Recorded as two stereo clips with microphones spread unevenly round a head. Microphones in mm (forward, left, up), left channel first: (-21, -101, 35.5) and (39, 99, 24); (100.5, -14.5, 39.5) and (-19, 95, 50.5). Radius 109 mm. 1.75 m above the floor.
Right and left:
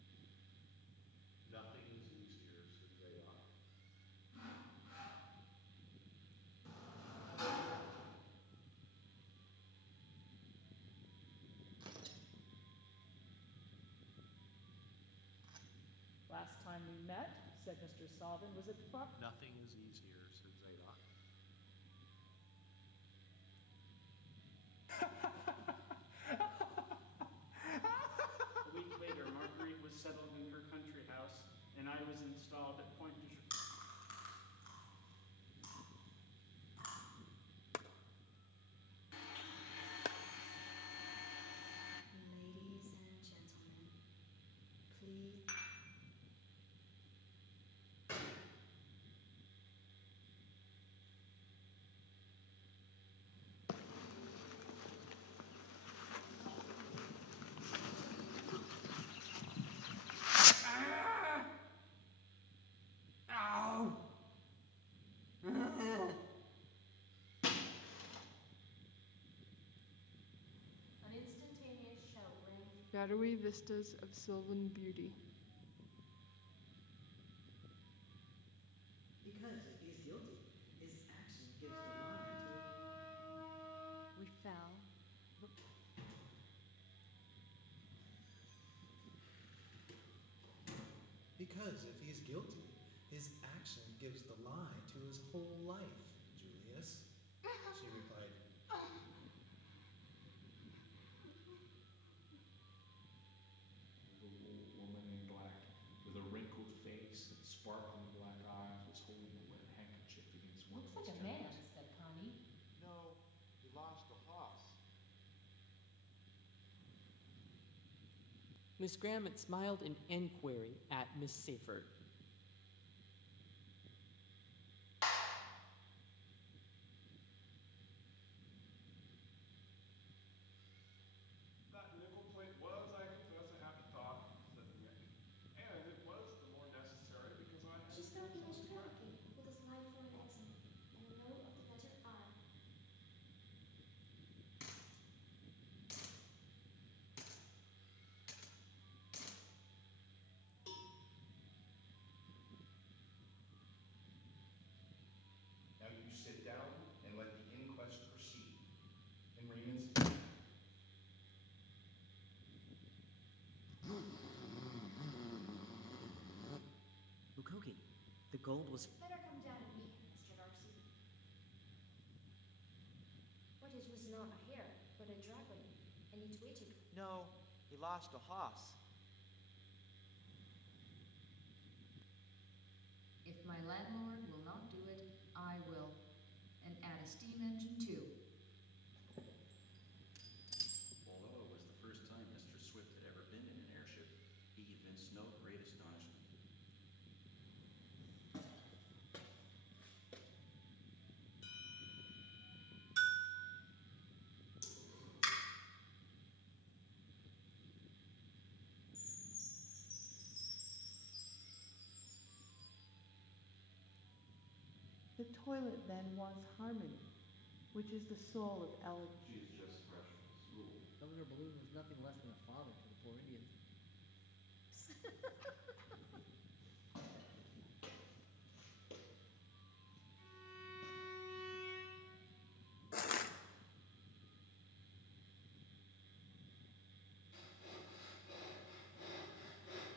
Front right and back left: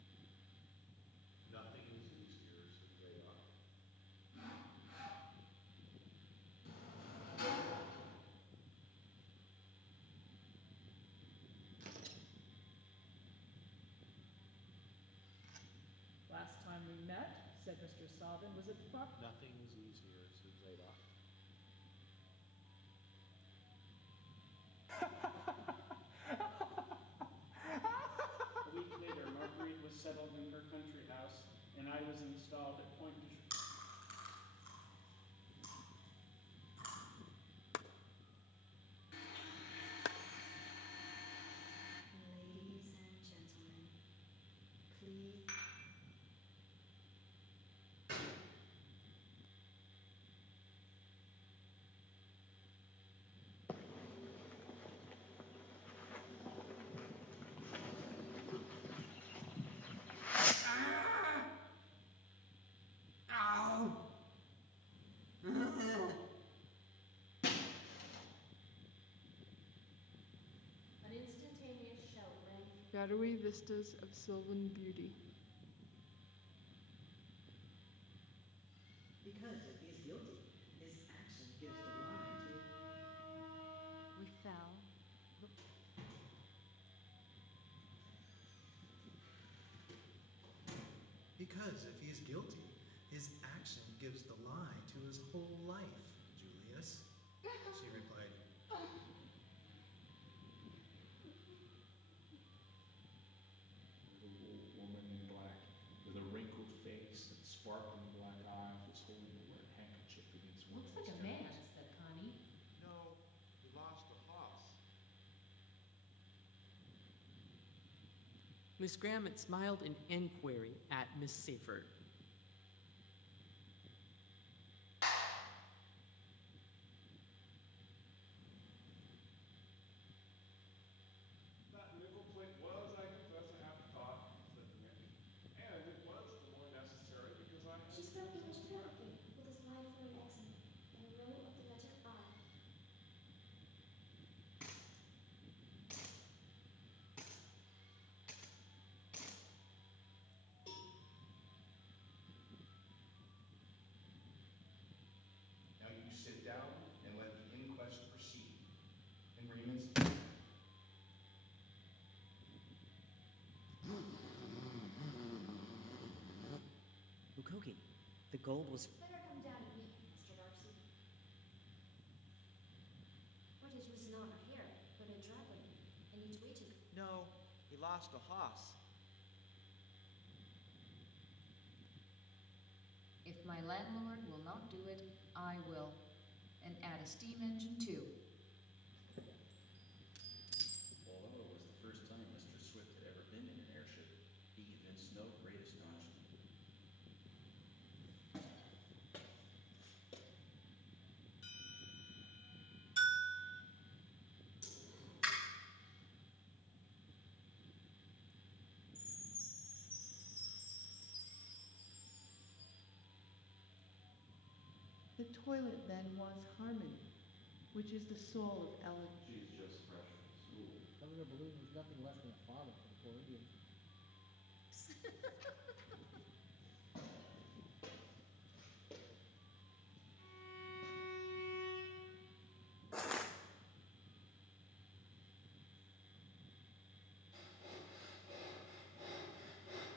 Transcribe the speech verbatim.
Nothing is easier since they are. Last time we met, said Mister Salvin, was at the farm. Nothing's easier since Zadok. A week later, Marguerite was settled in her country house, and I was installed at Point de Jour. Ladies and gentlemen, please. Ah! Ow! An instantaneous shout rang through shadowy vistas of sylvan beauty. Because if he is guilty, his action gives the lie to... We fell. Because if he's guilty, his action gives the lie to his whole life, Julius, she replied. The woman in black, with a wrinkled face and sparkling black eyes, was holding a wet handkerchief against one Looks of his like a man, said Connie. No, he lost a hoss. Miss Grammont smiled in enquiry at Miss Seyffert. That nickel plate was, I confess, a happy thought, said Nick. And it was the more necessary because I had... She spelled image perfectly, with a smile for an accent, and a row of the letter I. Now you sit down and let the inquest proceed. In Raymond's... Mukoki, the gold was... Better come down and meet him, Mister Darcy. But it was not a hare, but a dragon, and it waited... No, he lost a hoss. If my landlord will not do it, I will. And add a steam engine, too. Although it was the first time Mister Swift had ever been in an airship, he evinced no great astonishment. The toilet, then, was harmony, which is the soul of elegance. She's just fresh from school. Governor Balloon was nothing less than a father to the Floridians.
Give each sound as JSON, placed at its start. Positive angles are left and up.
{"t": 1.4, "sound": "a man speaking", "azimuth_deg": -75, "distance_m": 5.0}
{"t": 4.3, "sound": "sawing", "azimuth_deg": -135, "distance_m": 9.5}
{"t": 6.7, "sound": "a sliding door", "azimuth_deg": -40, "distance_m": 2.5}
{"t": 11.8, "sound": "tearing paper", "azimuth_deg": 140, "distance_m": 0.8}
{"t": 16.3, "sound": "a woman speaking", "azimuth_deg": 180, "distance_m": 0.8}
{"t": 19.1, "sound": "a man speaking", "azimuth_deg": -110, "distance_m": 0.9}
{"t": 24.9, "sound": "laughter", "azimuth_deg": -135, "distance_m": 0.6}
{"t": 28.6, "sound": "a man speaking", "azimuth_deg": -110, "distance_m": 3.0}
{"t": 33.5, "sound": "chewing", "azimuth_deg": -175, "distance_m": 6.0}
{"t": 37.7, "sound": "chopping", "azimuth_deg": -50, "distance_m": 0.5}
{"t": 39.1, "sound": "a blender", "azimuth_deg": -80, "distance_m": 1.3}
{"t": 42.1, "sound": "a woman speaking", "azimuth_deg": -130, "distance_m": 3.0}
{"t": 45.5, "sound": "dishes clattering", "azimuth_deg": -80, "distance_m": 4.0}
{"t": 48.1, "sound": "a gunshot", "azimuth_deg": 175, "distance_m": 2.5}
{"t": 53.7, "sound": "a bird", "azimuth_deg": -125, "distance_m": 0.5}
{"t": 60.6, "sound": "a shout", "azimuth_deg": 160, "distance_m": 1.5}
{"t": 67.4, "sound": "breaking glass", "azimuth_deg": -85, "distance_m": 1.7}
{"t": 71.0, "sound": "a woman speaking", "azimuth_deg": -100, "distance_m": 6.0}
{"t": 72.9, "sound": "a woman speaking", "azimuth_deg": -70, "distance_m": 0.5}
{"t": 79.2, "sound": "a man speaking", "azimuth_deg": -130, "distance_m": 3.0}
{"t": 81.6, "sound": "a flute", "azimuth_deg": -140, "distance_m": 8.5}
{"t": 84.2, "sound": "a woman speaking", "azimuth_deg": -65, "distance_m": 0.7}
{"t": 85.6, "sound": "a rattle", "azimuth_deg": -150, "distance_m": 3.5}
{"t": 91.4, "sound": "a man speaking", "azimuth_deg": 140, "distance_m": 1.7}
{"t": 97.4, "sound": "a gasp", "azimuth_deg": -110, "distance_m": 1.4}
{"t": 104.0, "sound": "a man speaking", "azimuth_deg": -165, "distance_m": 3.5}
{"t": 110.7, "sound": "a woman speaking", "azimuth_deg": -40, "distance_m": 2.0}
{"t": 112.8, "sound": "a man speaking", "azimuth_deg": -40, "distance_m": 1.6}
{"t": 118.8, "sound": "a man speaking", "azimuth_deg": -45, "distance_m": 0.6}
{"t": 125.0, "sound": "a clap", "azimuth_deg": -80, "distance_m": 3.0}
{"t": 131.7, "sound": "a man speaking", "azimuth_deg": -110, "distance_m": 5.0}
{"t": 137.9, "sound": "a woman speaking", "azimuth_deg": -160, "distance_m": 6.5}
{"t": 144.6, "sound": "a dropped coin", "azimuth_deg": -130, "distance_m": 2.5}
{"t": 150.7, "sound": "a cowbell", "azimuth_deg": -110, "distance_m": 2.5}
{"t": 155.8, "sound": "a man speaking", "azimuth_deg": -170, "distance_m": 8.0}
{"t": 159.9, "sound": "a door slam", "azimuth_deg": -150, "distance_m": 0.5}
{"t": 163.7, "sound": "a zipper", "azimuth_deg": -90, "distance_m": 0.8}
{"t": 167.4, "sound": "a man speaking", "azimuth_deg": 105, "distance_m": 0.7}
{"t": 169.0, "sound": "a woman speaking", "azimuth_deg": -125, "distance_m": 6.0}
{"t": 173.6, "sound": "a woman speaking", "azimuth_deg": 170, "distance_m": 3.0}
{"t": 176.9, "sound": "a man speaking", "azimuth_deg": -20, "distance_m": 0.9}
{"t": 183.2, "sound": "a woman speaking", "azimuth_deg": 70, "distance_m": 1.8}
{"t": 188.9, "sound": "a chime", "azimuth_deg": 150, "distance_m": 1.5}
{"t": 191.1, "sound": "a man speaking", "azimuth_deg": -105, "distance_m": 3.5}
{"t": 198.0, "sound": "footsteps", "azimuth_deg": -150, "distance_m": 1.8}
{"t": 201.4, "sound": "a bell", "azimuth_deg": -75, "distance_m": 3.0}
{"t": 203.0, "sound": "a bell", "azimuth_deg": 85, "distance_m": 1.8}
{"t": 204.6, "sound": "a pop", "azimuth_deg": -130, "distance_m": 3.5}
{"t": 208.9, "sound": "a chime", "azimuth_deg": -140, "distance_m": 9.5}
{"t": 215.2, "sound": "a woman speaking", "azimuth_deg": -30, "distance_m": 1.1}
{"t": 219.2, "sound": "a man speaking", "azimuth_deg": -150, "distance_m": 10.0}
{"t": 221.0, "sound": "a man speaking", "azimuth_deg": -160, "distance_m": 0.7}
{"t": 224.7, "sound": "a giggle", "azimuth_deg": -25, "distance_m": 1.2}
{"t": 226.6, "sound": "footsteps", "azimuth_deg": -110, "distance_m": 4.5}
{"t": 230.2, "sound": "a violin", "azimuth_deg": -165, "distance_m": 8.0}
{"t": 232.9, "sound": "crushing", "azimuth_deg": -135, "distance_m": 0.7}
{"t": 237.3, "sound": "breathing", "azimuth_deg": -150, "distance_m": 4.5}